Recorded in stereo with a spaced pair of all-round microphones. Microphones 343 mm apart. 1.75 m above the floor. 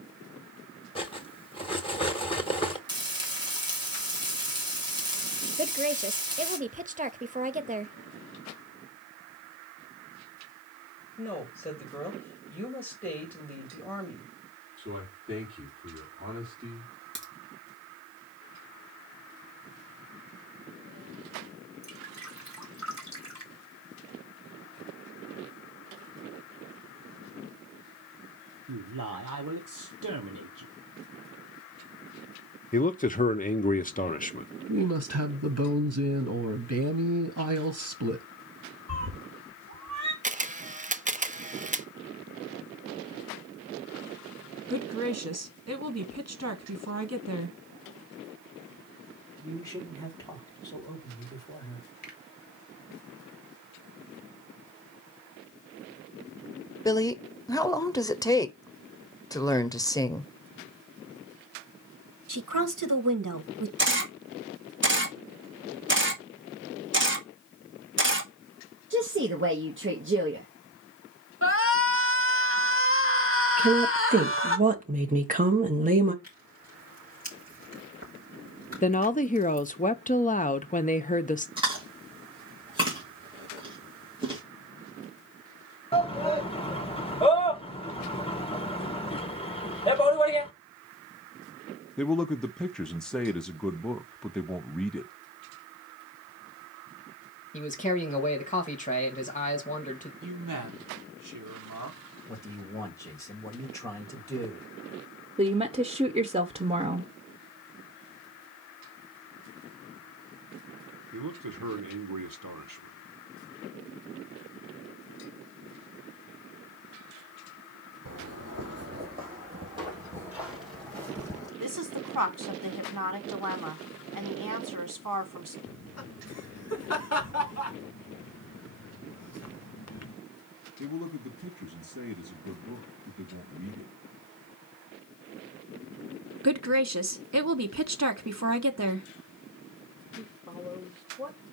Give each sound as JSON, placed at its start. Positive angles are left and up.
{"t": 0.9, "sound": "cutlery clinking", "side_deg": 15, "distance_m": 1.0}
{"t": 2.9, "sound": "frying", "side_deg": -10, "distance_m": 1.9}
{"t": 5.6, "sound": "a woman speaking", "side_deg": -25, "distance_m": 0.6}
{"t": 11.2, "sound": "a woman speaking", "side_deg": 5, "distance_m": 3.5}
{"t": 14.8, "sound": "a man speaking", "side_deg": -25, "distance_m": 4.0}
{"t": 17.1, "sound": "a crack", "side_deg": -35, "distance_m": 2.0}
{"t": 21.8, "sound": "dripping", "side_deg": -50, "distance_m": 3.0}
{"t": 28.7, "sound": "a man speaking", "side_deg": -65, "distance_m": 1.0}
{"t": 32.7, "sound": "a man speaking", "side_deg": 25, "distance_m": 0.7}
{"t": 34.7, "sound": "a woman speaking", "side_deg": -60, "distance_m": 1.0}
{"t": 38.9, "sound": "a cat meowing", "side_deg": -55, "distance_m": 1.9}
{"t": 40.2, "sound": "a camera shutter", "side_deg": -20, "distance_m": 0.5}
{"t": 44.7, "sound": "a woman speaking", "side_deg": -50, "distance_m": 1.1}
{"t": 49.4, "sound": "a man speaking", "side_deg": 10, "distance_m": 3.5}
{"t": 52.0, "sound": "a finger snap", "side_deg": 25, "distance_m": 3.5}
{"t": 56.9, "sound": "a woman speaking", "side_deg": 10, "distance_m": 0.7}
{"t": 62.3, "sound": "a woman speaking", "side_deg": -65, "distance_m": 1.3}
{"t": 63.8, "sound": "a camera shutter", "side_deg": -35, "distance_m": 1.5}
{"t": 68.9, "sound": "a woman speaking", "side_deg": -35, "distance_m": 1.2}
{"t": 71.4, "sound": "a shout", "side_deg": 40, "distance_m": 1.2}
{"t": 73.6, "sound": "a woman speaking", "side_deg": -20, "distance_m": 1.7}
{"t": 76.2, "sound": "tearing paper", "side_deg": -25, "distance_m": 4.0}
{"t": 78.8, "sound": "a woman speaking", "side_deg": 25, "distance_m": 0.6}
{"t": 81.6, "sound": "chewing", "side_deg": -15, "distance_m": 3.0}
{"t": 85.9, "sound": "a shout", "side_deg": 15, "distance_m": 1.2}
{"t": 92.0, "sound": "a man speaking", "side_deg": 0, "distance_m": 0.6}
{"t": 97.5, "sound": "a man speaking", "side_deg": 20, "distance_m": 2.0}
{"t": 100.2, "sound": "a man speaking", "side_deg": -65, "distance_m": 1.8}
{"t": 102.3, "sound": "a man speaking", "side_deg": 10, "distance_m": 2.5}
{"t": 105.4, "sound": "a woman speaking", "side_deg": -15, "distance_m": 0.8}
{"t": 111.1, "sound": "a man speaking", "side_deg": -70, "distance_m": 1.3}
{"t": 118.0, "sound": "footsteps", "side_deg": -45, "distance_m": 3.0}
{"t": 121.6, "sound": "a woman speaking", "side_deg": -65, "distance_m": 1.3}
{"t": 125.7, "sound": "laughter", "side_deg": 45, "distance_m": 1.2}
{"t": 130.8, "sound": "a man speaking", "side_deg": -85, "distance_m": 3.0}
{"t": 136.4, "sound": "a woman speaking", "side_deg": -50, "distance_m": 1.0}
{"t": 140.2, "sound": "a woman speaking", "side_deg": -10, "distance_m": 3.0}